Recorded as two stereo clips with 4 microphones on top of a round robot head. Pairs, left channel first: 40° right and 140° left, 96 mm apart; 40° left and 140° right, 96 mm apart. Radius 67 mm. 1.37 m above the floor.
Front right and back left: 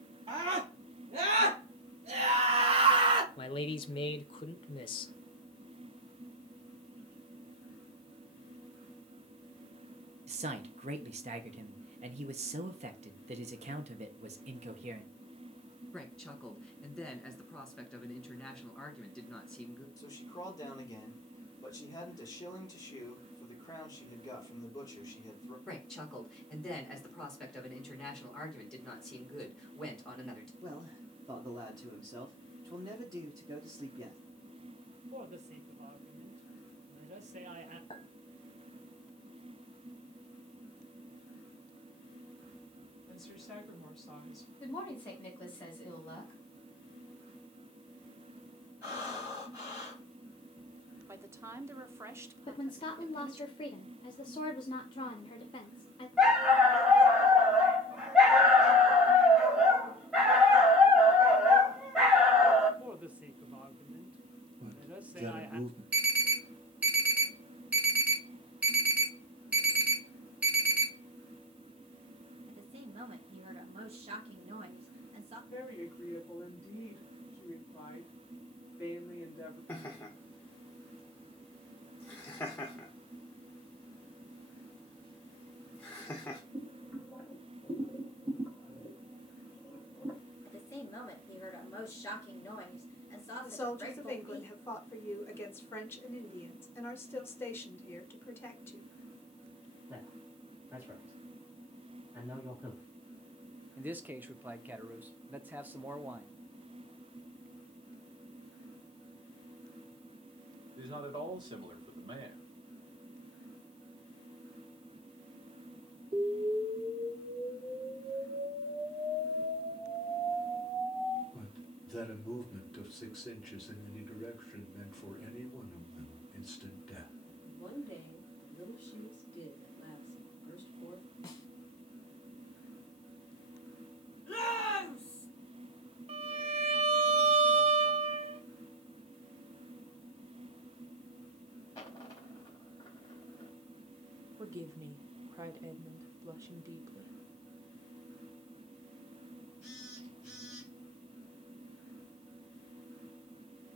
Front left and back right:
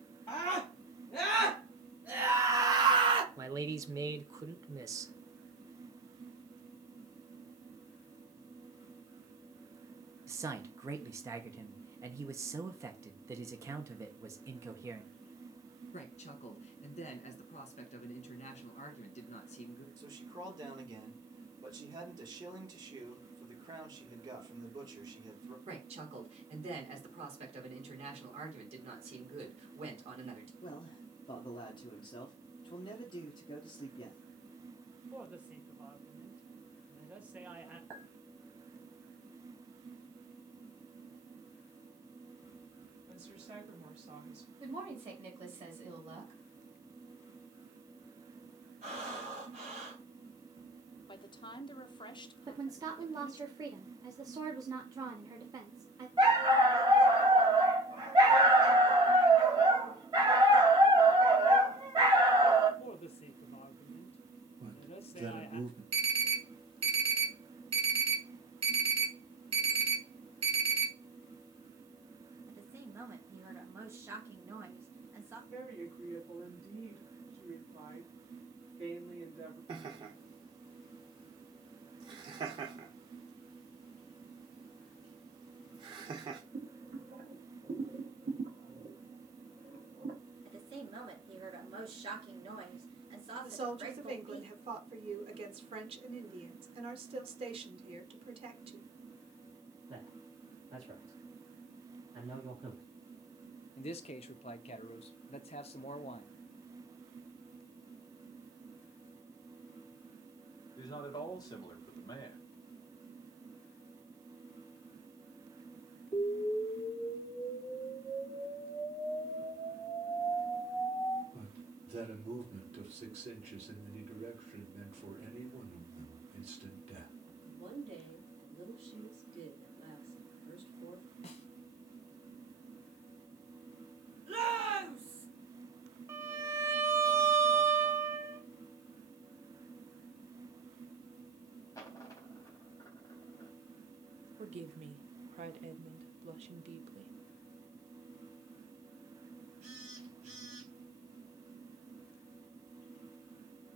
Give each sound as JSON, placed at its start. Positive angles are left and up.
{"t": 0.3, "sound": "a scream", "azimuth_deg": 110, "distance_m": 1.5}
{"t": 3.4, "sound": "a man speaking", "azimuth_deg": -80, "distance_m": 0.6}
{"t": 10.3, "sound": "a man speaking", "azimuth_deg": 160, "distance_m": 0.7}
{"t": 15.9, "sound": "a woman speaking", "azimuth_deg": 45, "distance_m": 1.2}
{"t": 20.0, "sound": "a man speaking", "azimuth_deg": -95, "distance_m": 2.5}
{"t": 25.7, "sound": "a woman speaking", "azimuth_deg": -125, "distance_m": 2.0}
{"t": 30.6, "sound": "a man speaking", "azimuth_deg": 85, "distance_m": 0.8}
{"t": 35.1, "sound": "a woman speaking", "azimuth_deg": 145, "distance_m": 0.8}
{"t": 37.9, "sound": "a clink", "azimuth_deg": -85, "distance_m": 1.1}
{"t": 43.1, "sound": "a woman speaking", "azimuth_deg": -130, "distance_m": 2.0}
{"t": 44.6, "sound": "a woman speaking", "azimuth_deg": -115, "distance_m": 2.5}
{"t": 48.8, "sound": "breathing", "azimuth_deg": -145, "distance_m": 2.0}
{"t": 51.1, "sound": "a woman speaking", "azimuth_deg": 80, "distance_m": 0.8}
{"t": 52.5, "sound": "a woman speaking", "azimuth_deg": -85, "distance_m": 0.6}
{"t": 56.2, "sound": "a dog barking", "azimuth_deg": -140, "distance_m": 0.8}
{"t": 62.8, "sound": "a woman speaking", "azimuth_deg": 65, "distance_m": 0.7}
{"t": 64.6, "sound": "a man speaking", "azimuth_deg": 175, "distance_m": 0.9}
{"t": 65.9, "sound": "an alarm", "azimuth_deg": -145, "distance_m": 2.5}
{"t": 72.5, "sound": "a woman speaking", "azimuth_deg": 155, "distance_m": 0.9}
{"t": 75.5, "sound": "a woman speaking", "azimuth_deg": -115, "distance_m": 3.0}
{"t": 79.7, "sound": "laughter", "azimuth_deg": -110, "distance_m": 0.9}
{"t": 86.5, "sound": "boiling", "azimuth_deg": -125, "distance_m": 2.5}
{"t": 90.5, "sound": "a woman speaking", "azimuth_deg": -105, "distance_m": 3.5}
{"t": 93.4, "sound": "a woman speaking", "azimuth_deg": -110, "distance_m": 1.0}
{"t": 99.9, "sound": "a man speaking", "azimuth_deg": -150, "distance_m": 1.6}
{"t": 103.8, "sound": "a man speaking", "azimuth_deg": 65, "distance_m": 0.5}
{"t": 110.8, "sound": "a man speaking", "azimuth_deg": 95, "distance_m": 1.3}
{"t": 116.1, "sound": "an explosion", "azimuth_deg": 130, "distance_m": 1.9}
{"t": 121.3, "sound": "a man speaking", "azimuth_deg": -130, "distance_m": 3.0}
{"t": 127.4, "sound": "a woman speaking", "azimuth_deg": -110, "distance_m": 3.0}
{"t": 131.2, "sound": "a snare drum", "azimuth_deg": 20, "distance_m": 0.8}
{"t": 134.3, "sound": "a shout", "azimuth_deg": -120, "distance_m": 2.5}
{"t": 136.1, "sound": "a violin", "azimuth_deg": 160, "distance_m": 0.7}
{"t": 141.8, "sound": "a dropped coin", "azimuth_deg": -5, "distance_m": 0.9}
{"t": 144.4, "sound": "a woman speaking", "azimuth_deg": -160, "distance_m": 0.5}
{"t": 149.6, "sound": "a phone buzzing", "azimuth_deg": -130, "distance_m": 3.5}